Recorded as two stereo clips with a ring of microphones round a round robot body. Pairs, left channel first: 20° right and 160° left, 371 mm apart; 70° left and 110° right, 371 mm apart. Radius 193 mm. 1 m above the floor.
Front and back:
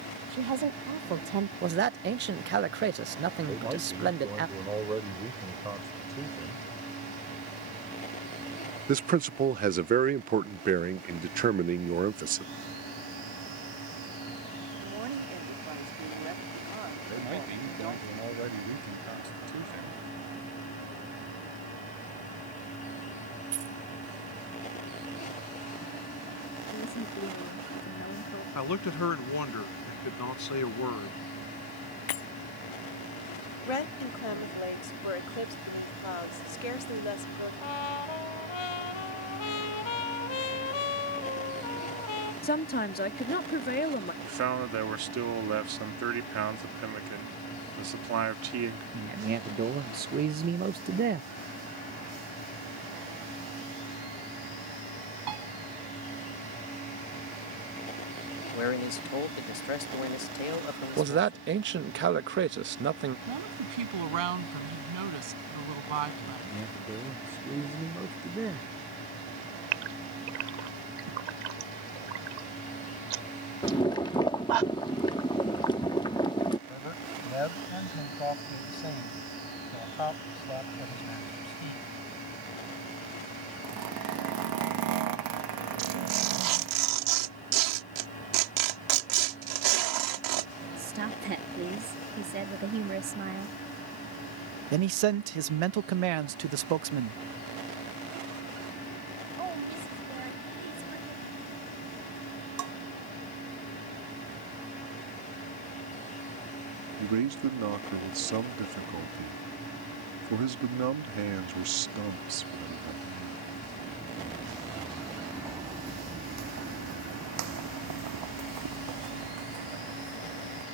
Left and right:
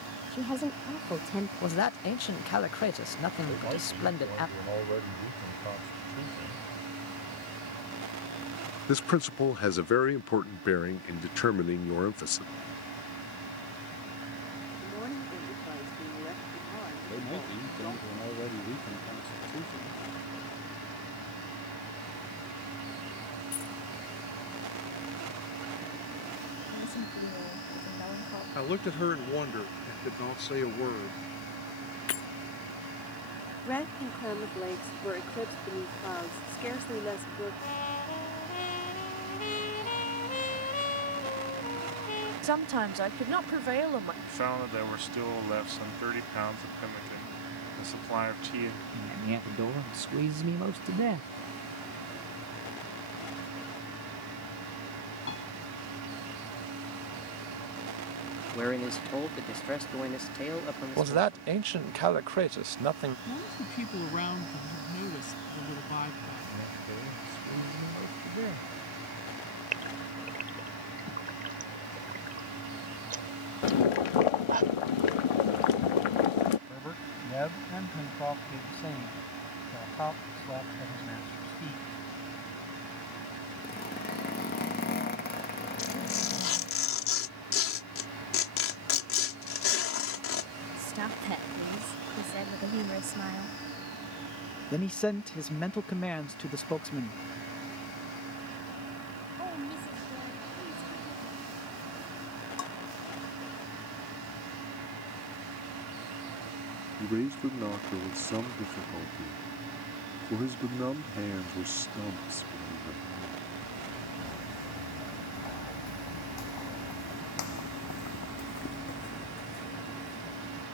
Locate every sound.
0.3 s a woman speaking: 155° left
1.6 s a man speaking: 105° left
3.5 s a man speaking: 120° right
8.9 s a man speaking: 100° left
14.8 s a woman speaking: 150° left
17.1 s a man speaking: 145° left
23.5 s keys jangling: 95° left
26.7 s a woman speaking: 35° left
28.6 s a man speaking: 10° left
32.1 s breaking glass: 15° left
33.6 s a woman speaking: 20° right
37.6 s a trumpet: 5° right
42.4 s a woman speaking: 90° right
44.2 s a man speaking: 150° right
48.9 s a man speaking: 140° right
55.3 s a piano: 125° left
58.5 s a man speaking: 20° right
61.0 s a man speaking: 140° right
63.3 s a woman speaking: 140° left
66.2 s a man speaking: 120° right
69.7 s a gasp: straight behind
73.6 s boiling: 55° left
76.7 s a man speaking: 20° right
83.6 s a zipper: 130° left
85.8 s tearing paper: 125° left
90.8 s a woman speaking: 135° right
94.7 s a man speaking: 155° left
99.4 s a woman speaking: 170° left
102.6 s a bell: 115° left
107.0 s a man speaking: 165° left
113.5 s footsteps: 45° left; by 120.7 s 140° left